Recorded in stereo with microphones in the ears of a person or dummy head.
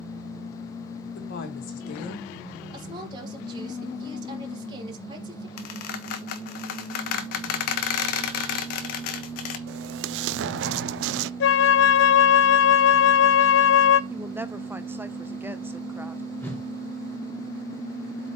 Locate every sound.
1.1 s a woman speaking: 55° left (ahead or behind), 1.9 m
2.7 s a woman speaking: 25° right (ahead or behind), 2.5 m
5.6 s a squeak: 55° left (ahead or behind), 1.1 m
9.7 s an explosion: 70° right (ahead or behind), 0.5 m
11.4 s a flute: 65° left (ahead or behind), 0.5 m
14.1 s a woman speaking: 15° right (ahead or behind), 0.7 m
16.4 s a whoosh: 10° left (ahead or behind), 2.5 m